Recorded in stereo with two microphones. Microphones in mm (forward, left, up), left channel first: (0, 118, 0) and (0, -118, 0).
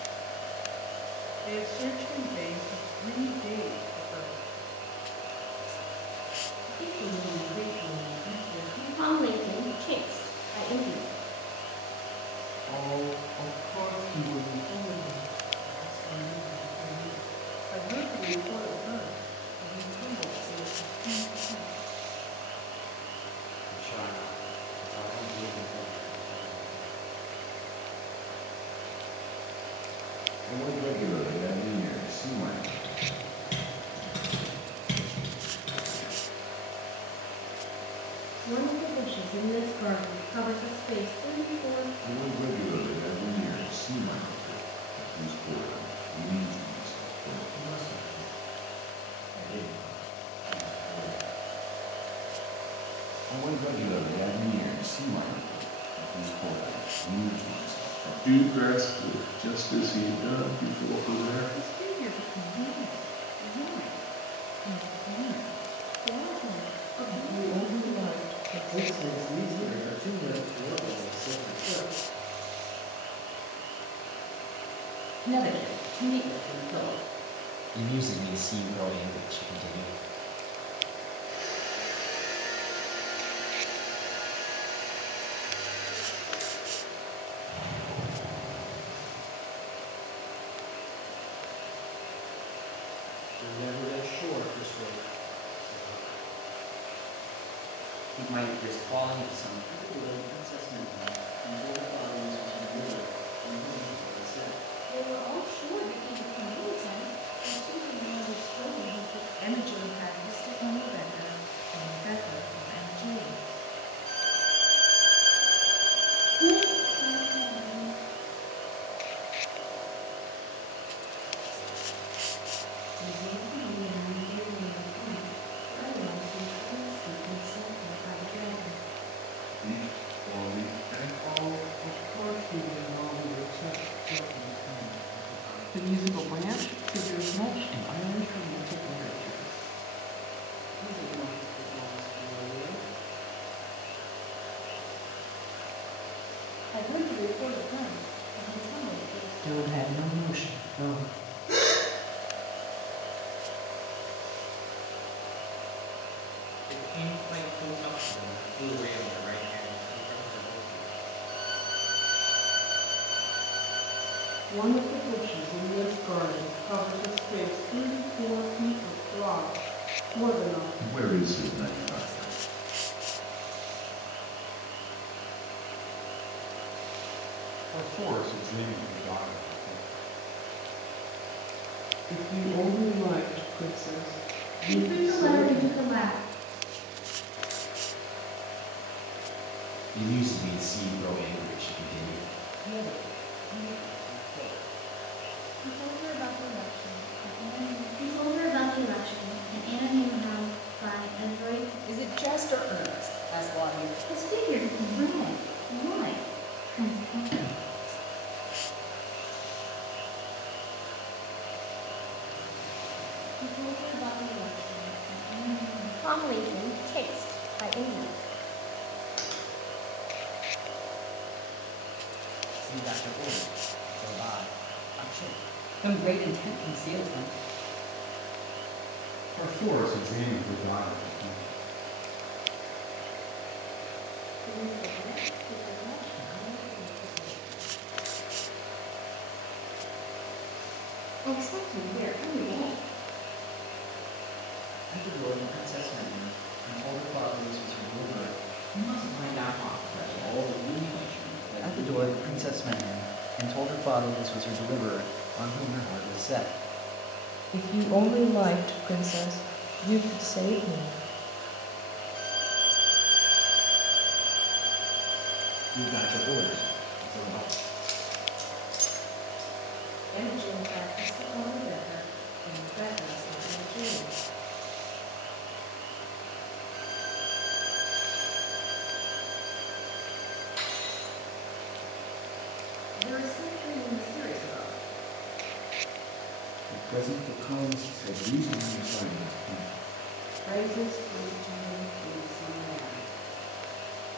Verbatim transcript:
A extension base is really big because How many kids are in you? Oh, of course he will inform me. That's the least he can do. I have to wait for a turn. He's humble in a subdued sense. I try not, but I don't give him everything I can handle. I went regularly at New Year to see my mother. One of the bushes in this garden covers a space thirty-four. I went regularly at New Year to see my mother. At this point, I'm beginning to miss how it felt the last time I came. I did not. I was bored. I went regularly at New Year to see my mother. At this point, I'm beginning to miss how it felt. Do you grasp the justice he done before Colette? His figure became red, white, transparent, plasma, a The blue. only light that makes sense leaves the area too red to level with a slippery surface. Nevaeh, meet with him, Philip. Amusingly, Steve brought in, but she continued. You're never that sure, Crispin, said Huck. He might risk falling into some epidural princess mentality until her father answers him word on what Annabelle said. They were all sure that he would come in with them, and Susan remembered scolding him for Emma Jane practiced it on Rebecca, and Rebecca on Emma Jane. Next time. It was well for you that I am favorably inclined, for otherwise the incredible steed could have snapped up by the dragon. Eat or leap and fall? Of course he would not leave a chest filled with honey for Hook. The musical branch figures much in Irish romantic literature. He's a wonderful long spoiler. I heard the report of guns, and he tumbled a bit. Don't have no notion how... It came quite close up to them and flew away on their right hands in front of the horses. One of the bushes in this garden covers a space thirty-four feet across. More than enough. Where is his manufacturer? Carthoris examined the dial reflectively. If you only liked, Princess. Keep it allowed into the lab. Amusingly, Steve grew angry. She continued. Nevaeh, meet with him, Philip. He told her about the election, and Anna knew. He told her about the election, and Anna knew how, by a very. Is it jest or earnest? Asked Lottie. His figure became red, white, transparent. He told her about the election, and Anna knew how. Tom Lincoln, Taste by India. You got your orders, and so have I. I'm sure. Some great intent conceals them. Carthoris examined the dial reflectively. The musical branch figures much in Irish romantic literature. I expect him here any day. At the door, the princess met him and told her father this was her real birth. You mustn't mind our talk about all the woolly white shirts. At the door, the princess met him and told her father this was her deliverer, on whom her heart was set. If you only liked, Princess, you could save me. You got your orders, and so have I. Emma Jane practiced it on Rebecca, and Rebecca on Emma Jane. There is something mysterious about it. At present, the colonists have reason on their side against Piedmont. Phrases throw each other with food somewhere.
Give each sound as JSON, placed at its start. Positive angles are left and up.
{"t": 1.4, "sound": "a woman speaking", "side_deg": 0, "distance_m": 0.9}
{"t": 6.7, "sound": "a woman speaking", "side_deg": 5, "distance_m": 3.5}
{"t": 9.0, "sound": "a woman speaking", "side_deg": 70, "distance_m": 3.0}
{"t": 12.7, "sound": "a man speaking", "side_deg": 25, "distance_m": 2.0}
{"t": 14.7, "sound": "a man speaking", "side_deg": -15, "distance_m": 4.0}
{"t": 17.7, "sound": "a woman speaking", "side_deg": 10, "distance_m": 1.3}
{"t": 23.7, "sound": "a man speaking", "side_deg": 25, "distance_m": 1.9}
{"t": 30.5, "sound": "a man speaking", "side_deg": -15, "distance_m": 3.0}
{"t": 32.7, "sound": "typing on a keyboard", "side_deg": 30, "distance_m": 2.5}
{"t": 38.5, "sound": "a woman speaking", "side_deg": 70, "distance_m": 3.0}
{"t": 42.0, "sound": "a man speaking", "side_deg": -55, "distance_m": 1.8}
{"t": 47.5, "sound": "a man speaking", "side_deg": 25, "distance_m": 3.5}
{"t": 53.3, "sound": "a man speaking", "side_deg": -30, "distance_m": 1.3}
{"t": 58.2, "sound": "a man speaking", "side_deg": 60, "distance_m": 3.5}
{"t": 61.5, "sound": "a woman speaking", "side_deg": 55, "distance_m": 1.8}
{"t": 67.1, "sound": "a woman speaking", "side_deg": -20, "distance_m": 1.0}
{"t": 68.7, "sound": "a man speaking", "side_deg": -25, "distance_m": 4.5}
{"t": 75.2, "sound": "a man speaking", "side_deg": -55, "distance_m": 2.5}
{"t": 77.7, "sound": "a man speaking", "side_deg": -20, "distance_m": 1.2}
{"t": 81.2, "sound": "a blender", "side_deg": 70, "distance_m": 4.0}
{"t": 87.5, "sound": "a whoosh", "side_deg": -25, "distance_m": 0.7}
{"t": 93.4, "sound": "a man speaking", "side_deg": 30, "distance_m": 3.0}
{"t": 98.2, "sound": "a man speaking", "side_deg": -40, "distance_m": 1.5}
{"t": 99.7, "sound": "a man speaking", "side_deg": 70, "distance_m": 3.5}
{"t": 104.9, "sound": "a woman speaking", "side_deg": 35, "distance_m": 3.0}
{"t": 109.4, "sound": "a woman speaking", "side_deg": 45, "distance_m": 1.5}
{"t": 114.1, "sound": "a violin", "side_deg": 25, "distance_m": 1.1}
{"t": 116.4, "sound": "a child speaking", "side_deg": -70, "distance_m": 4.0}
{"t": 123.0, "sound": "a woman speaking", "side_deg": -65, "distance_m": 3.5}
{"t": 129.6, "sound": "a man speaking", "side_deg": -50, "distance_m": 3.5}
{"t": 131.2, "sound": "a man speaking", "side_deg": -45, "distance_m": 2.0}
{"t": 135.7, "sound": "a woman speaking", "side_deg": -5, "distance_m": 1.4}
{"t": 140.8, "sound": "a woman speaking", "side_deg": -20, "distance_m": 4.5}
{"t": 146.7, "sound": "a woman speaking", "side_deg": 25, "distance_m": 1.7}
{"t": 149.4, "sound": "a woman speaking", "side_deg": -35, "distance_m": 2.0}
{"t": 151.5, "sound": "a gasp", "side_deg": 60, "distance_m": 1.7}
{"t": 156.7, "sound": "a man speaking", "side_deg": 60, "distance_m": 4.0}
{"t": 161.3, "sound": "a violin", "side_deg": -20, "distance_m": 0.7}
{"t": 164.5, "sound": "a woman speaking", "side_deg": -15, "distance_m": 1.8}
{"t": 170.8, "sound": "a man speaking", "side_deg": -5, "distance_m": 1.6}
{"t": 177.7, "sound": "a man speaking", "side_deg": -25, "distance_m": 1.4}
{"t": 182.1, "sound": "a woman speaking", "side_deg": 0, "distance_m": 1.8}
{"t": 184.7, "sound": "a woman speaking", "side_deg": 65, "distance_m": 3.5}
{"t": 189.9, "sound": "a man speaking", "side_deg": 40, "distance_m": 1.5}
{"t": 192.6, "sound": "a man speaking", "side_deg": -15, "distance_m": 3.0}
{"t": 195.6, "sound": "a woman speaking", "side_deg": -10, "distance_m": 1.0}
{"t": 198.0, "sound": "a woman speaking", "side_deg": -60, "distance_m": 4.0}
{"t": 201.9, "sound": "a woman speaking", "side_deg": 25, "distance_m": 1.1}
{"t": 204.1, "sound": "a woman speaking", "side_deg": -15, "distance_m": 2.5}
{"t": 207.3, "sound": "a sliding door", "side_deg": -40, "distance_m": 1.3}
{"t": 213.4, "sound": "a woman speaking", "side_deg": -25, "distance_m": 4.5}
{"t": 216.0, "sound": "a woman speaking", "side_deg": 10, "distance_m": 1.0}
{"t": 219.2, "sound": "a finger snap", "side_deg": 20, "distance_m": 1.5}
{"t": 222.7, "sound": "a man speaking", "side_deg": -20, "distance_m": 1.0}
{"t": 225.8, "sound": "a man speaking", "side_deg": -35, "distance_m": 1.4}
{"t": 229.4, "sound": "a man speaking", "side_deg": 40, "distance_m": 1.7}
{"t": 234.5, "sound": "a woman speaking", "side_deg": 5, "distance_m": 1.5}
{"t": 241.2, "sound": "a woman speaking", "side_deg": -30, "distance_m": 4.5}
{"t": 244.9, "sound": "a man speaking", "side_deg": -40, "distance_m": 2.0}
{"t": 248.7, "sound": "a man speaking", "side_deg": -10, "distance_m": 2.5}
{"t": 250.1, "sound": "a man speaking", "side_deg": 30, "distance_m": 3.0}
{"t": 251.6, "sound": "a man speaking", "side_deg": -5, "distance_m": 1.0}
{"t": 257.5, "sound": "a woman speaking", "side_deg": 15, "distance_m": 0.9}
{"t": 262.1, "sound": "a violin", "side_deg": 20, "distance_m": 0.8}
{"t": 265.7, "sound": "a man speaking", "side_deg": 25, "distance_m": 3.0}
{"t": 267.5, "sound": "keys jangling", "side_deg": 60, "distance_m": 1.4}
{"t": 270.1, "sound": "a woman speaking", "side_deg": -20, "distance_m": 3.0}
{"t": 276.7, "sound": "a violin", "side_deg": -80, "distance_m": 1.4}
{"t": 280.6, "sound": "cutlery clinking", "side_deg": 5, "distance_m": 4.5}
{"t": 282.9, "sound": "a woman speaking", "side_deg": -5, "distance_m": 2.5}
{"t": 286.7, "sound": "a man speaking", "side_deg": -50, "distance_m": 2.5}
{"t": 290.5, "sound": "a woman speaking", "side_deg": 15, "distance_m": 2.5}